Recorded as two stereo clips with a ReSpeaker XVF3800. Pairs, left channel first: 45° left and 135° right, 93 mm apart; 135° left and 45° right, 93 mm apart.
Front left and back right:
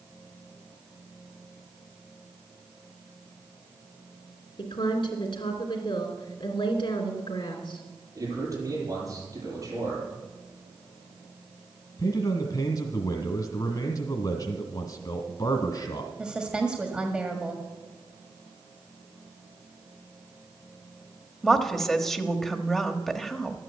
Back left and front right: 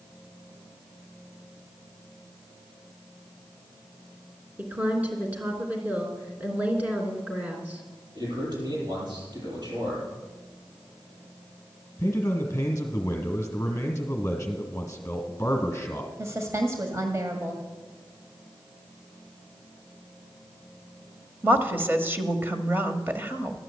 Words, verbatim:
He climbed to the top of a hill and lay down in the grass. It occurred to me at once to go ashore. Painted on the panes of the window is the remains of a legend that once spelled barber shop. The suspense was unbearable. Maudford says she will come round, but how?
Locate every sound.
4.6 s a woman speaking: 30° left, 2.5 m
8.2 s a man speaking: 85° right, 8 m
12.0 s a man speaking: 70° left, 1.7 m
16.2 s a woman speaking: 60° right, 1.5 m
21.4 s a woman speaking: 30° right, 1.0 m